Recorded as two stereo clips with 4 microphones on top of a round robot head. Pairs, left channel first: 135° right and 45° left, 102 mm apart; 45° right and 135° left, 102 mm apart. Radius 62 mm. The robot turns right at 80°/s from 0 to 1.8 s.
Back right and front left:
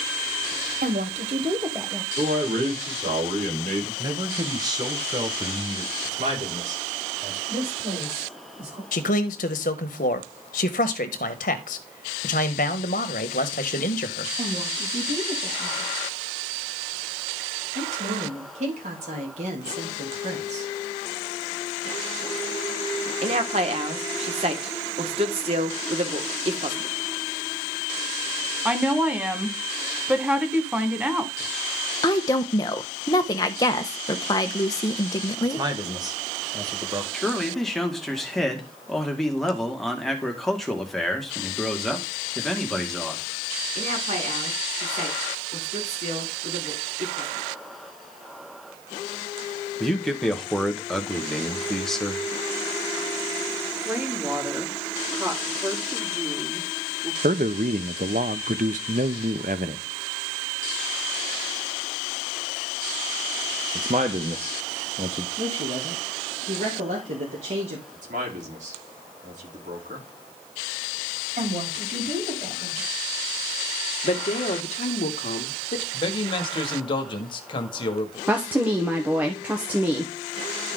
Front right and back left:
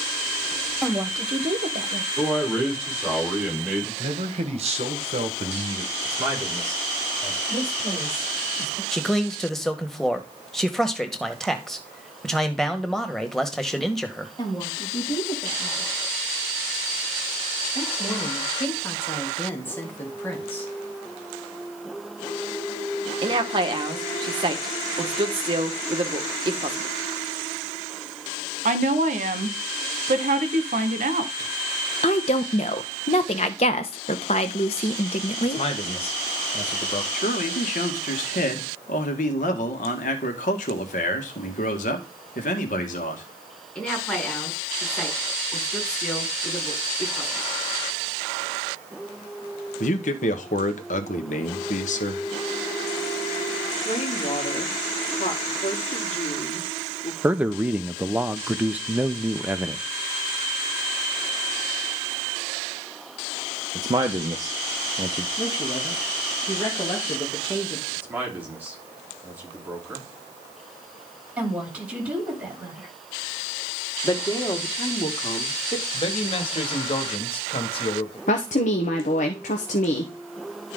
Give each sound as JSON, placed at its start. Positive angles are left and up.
{"t": 0.8, "sound": "a woman speaking", "azimuth_deg": 45, "distance_m": 1.0}
{"t": 2.2, "sound": "a man speaking", "azimuth_deg": 60, "distance_m": 6.5}
{"t": 4.0, "sound": "a man speaking", "azimuth_deg": 105, "distance_m": 1.5}
{"t": 6.0, "sound": "a man speaking", "azimuth_deg": 70, "distance_m": 5.5}
{"t": 7.5, "sound": "a woman speaking", "azimuth_deg": 85, "distance_m": 8.5}
{"t": 8.9, "sound": "a man speaking", "azimuth_deg": -135, "distance_m": 1.2}
{"t": 14.4, "sound": "a woman speaking", "azimuth_deg": 20, "distance_m": 3.0}
{"t": 17.8, "sound": "a woman speaking", "azimuth_deg": 25, "distance_m": 3.0}
{"t": 23.2, "sound": "a woman speaking", "azimuth_deg": 85, "distance_m": 1.4}
{"t": 28.6, "sound": "a woman speaking", "azimuth_deg": 125, "distance_m": 1.1}
{"t": 32.0, "sound": "a woman speaking", "azimuth_deg": -80, "distance_m": 0.9}
{"t": 35.4, "sound": "a man speaking", "azimuth_deg": -10, "distance_m": 2.0}
{"t": 37.1, "sound": "a man speaking", "azimuth_deg": -45, "distance_m": 1.9}
{"t": 43.8, "sound": "a woman speaking", "azimuth_deg": 35, "distance_m": 5.0}
{"t": 49.8, "sound": "a man speaking", "azimuth_deg": -45, "distance_m": 1.2}
{"t": 53.9, "sound": "a woman speaking", "azimuth_deg": -25, "distance_m": 3.0}
{"t": 57.2, "sound": "a man speaking", "azimuth_deg": 55, "distance_m": 0.6}
{"t": 63.8, "sound": "a man speaking", "azimuth_deg": 80, "distance_m": 0.8}
{"t": 65.4, "sound": "a man speaking", "azimuth_deg": 30, "distance_m": 2.5}
{"t": 67.9, "sound": "a man speaking", "azimuth_deg": 60, "distance_m": 3.5}
{"t": 71.4, "sound": "a woman speaking", "azimuth_deg": 60, "distance_m": 8.5}
{"t": 74.0, "sound": "a woman speaking", "azimuth_deg": -105, "distance_m": 1.3}
{"t": 75.9, "sound": "a man speaking", "azimuth_deg": -85, "distance_m": 1.5}
{"t": 78.3, "sound": "a woman speaking", "azimuth_deg": -30, "distance_m": 1.0}